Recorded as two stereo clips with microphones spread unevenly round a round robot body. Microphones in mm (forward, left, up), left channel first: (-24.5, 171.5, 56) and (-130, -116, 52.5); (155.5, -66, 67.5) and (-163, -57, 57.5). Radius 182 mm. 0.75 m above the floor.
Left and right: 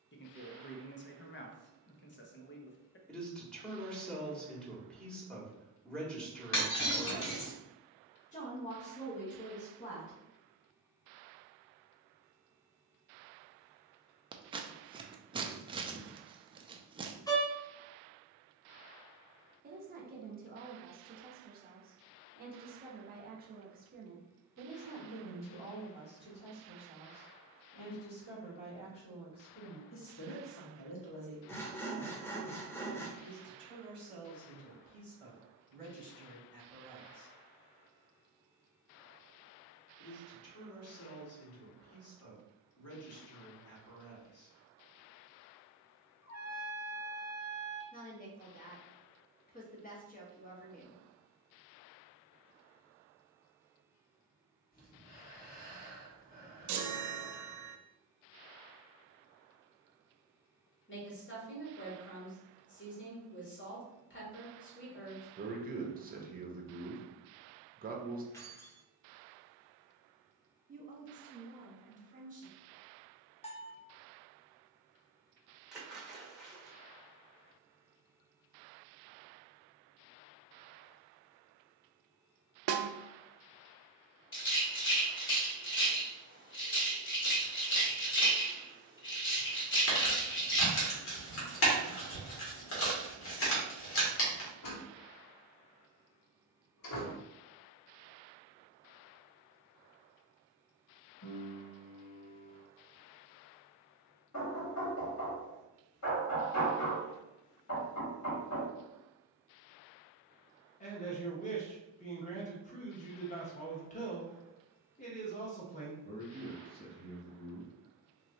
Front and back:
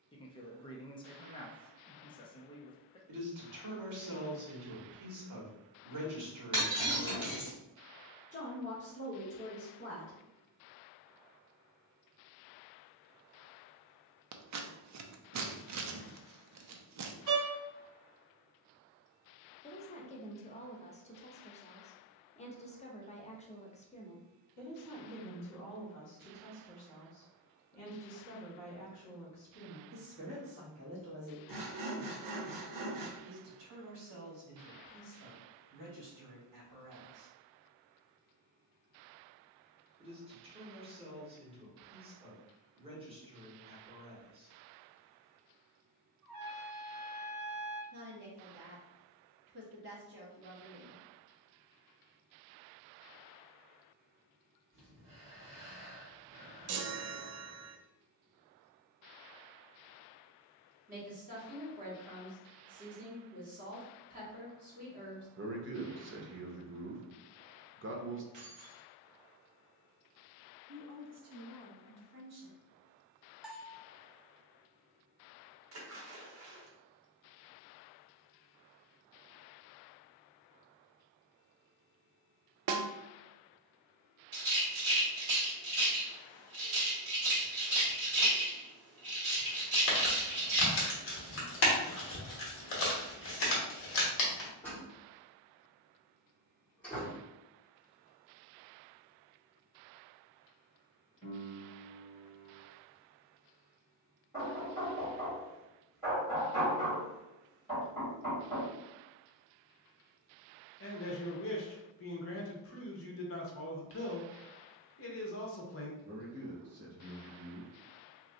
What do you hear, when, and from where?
0.1 s a man speaking: 65° left, 0.7 m
3.1 s a man speaking: 155° left, 1.6 m
6.5 s breaking glass: 105° left, 1.9 m
8.3 s a woman speaking: 35° left, 1.1 m
14.3 s scissors: straight behind, 0.6 m
17.3 s a violin: 150° left, 1.1 m
19.6 s a woman speaking: 65° right, 0.9 m
24.6 s a woman speaking: 20° left, 1.6 m
29.9 s a woman speaking: 110° left, 1.5 m
31.5 s sawing: 150° left, 0.6 m
33.2 s a man speaking: 155° left, 1.9 m
40.0 s a man speaking: 105° left, 1.7 m
46.2 s a trumpet: 90° left, 1.5 m
47.9 s a woman speaking: 130° left, 1.4 m
54.7 s breathing: 125° left, 2.0 m
56.7 s a chime: 140° right, 0.6 m
60.9 s a woman speaking: 115° left, 1.9 m
65.4 s a man speaking: 155° right, 0.9 m
68.3 s keys jangling: 150° left, 1.3 m
70.7 s a woman speaking: 170° right, 1.3 m
73.4 s a bell: 100° left, 0.7 m
75.7 s a splash: 165° left, 1.5 m
82.7 s a snare drum: 150° right, 0.6 m
84.3 s a rattle: 120° left, 1.7 m
89.9 s crumpling: 35° left, 1.3 m
94.6 s a door slam: 85° left, 1.2 m
101.2 s a piano: 75° left, 1.4 m
104.3 s knocking: 100° left, 1.9 m
110.8 s a man speaking: 15° left, 1.0 m
116.0 s a man speaking: 135° left, 1.2 m